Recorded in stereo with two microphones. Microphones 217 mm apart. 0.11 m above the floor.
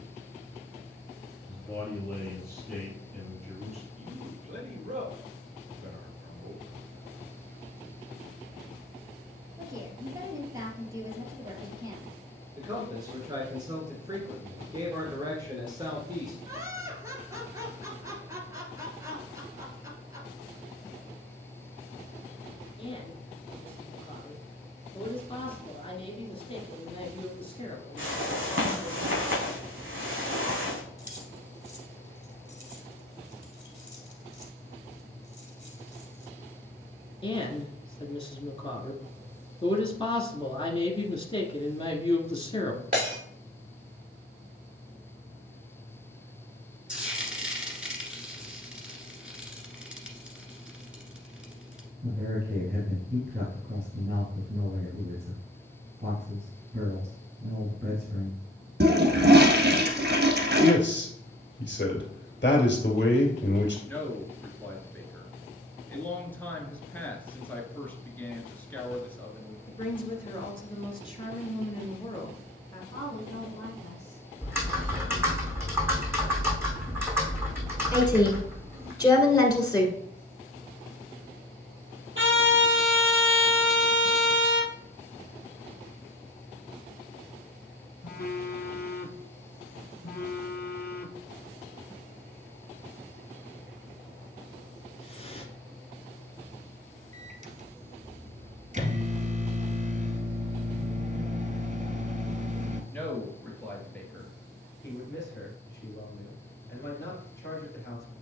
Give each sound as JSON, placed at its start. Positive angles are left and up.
{"t": 1.5, "sound": "a man speaking", "side_deg": 10, "distance_m": 1.9}
{"t": 4.0, "sound": "a man speaking", "side_deg": -35, "distance_m": 3.0}
{"t": 9.6, "sound": "a woman speaking", "side_deg": -15, "distance_m": 2.5}
{"t": 12.6, "sound": "a man speaking", "side_deg": -20, "distance_m": 1.6}
{"t": 16.4, "sound": "laughter", "side_deg": -15, "distance_m": 2.0}
{"t": 22.8, "sound": "a woman speaking", "side_deg": 25, "distance_m": 1.8}
{"t": 28.0, "sound": "a whoosh", "side_deg": -65, "distance_m": 3.0}
{"t": 31.0, "sound": "keys jangling", "side_deg": 55, "distance_m": 2.0}
{"t": 37.2, "sound": "a woman speaking", "side_deg": 25, "distance_m": 1.2}
{"t": 42.9, "sound": "breaking glass", "side_deg": -40, "distance_m": 3.5}
{"t": 46.9, "sound": "frying", "side_deg": -5, "distance_m": 1.6}
{"t": 52.0, "sound": "a man speaking", "side_deg": -45, "distance_m": 2.5}
{"t": 58.8, "sound": "a toilet flushing", "side_deg": -50, "distance_m": 1.3}
{"t": 60.6, "sound": "a man speaking", "side_deg": 55, "distance_m": 2.5}
{"t": 63.9, "sound": "a man speaking", "side_deg": 10, "distance_m": 1.7}
{"t": 69.7, "sound": "a woman speaking", "side_deg": 20, "distance_m": 1.4}
{"t": 72.9, "sound": "a woman speaking", "side_deg": -65, "distance_m": 3.5}
{"t": 74.4, "sound": "typing on a keyboard", "side_deg": -10, "distance_m": 2.5}
{"t": 77.9, "sound": "a woman speaking", "side_deg": 20, "distance_m": 1.2}
{"t": 82.2, "sound": "a trumpet", "side_deg": -65, "distance_m": 3.0}
{"t": 88.0, "sound": "a phone buzzing", "side_deg": 45, "distance_m": 0.8}
{"t": 95.0, "sound": "dripping", "side_deg": 30, "distance_m": 1.5}
{"t": 97.1, "sound": "a microwave", "side_deg": -35, "distance_m": 1.2}
{"t": 102.9, "sound": "a man speaking", "side_deg": 10, "distance_m": 2.0}
{"t": 104.8, "sound": "a man speaking", "side_deg": 55, "distance_m": 3.0}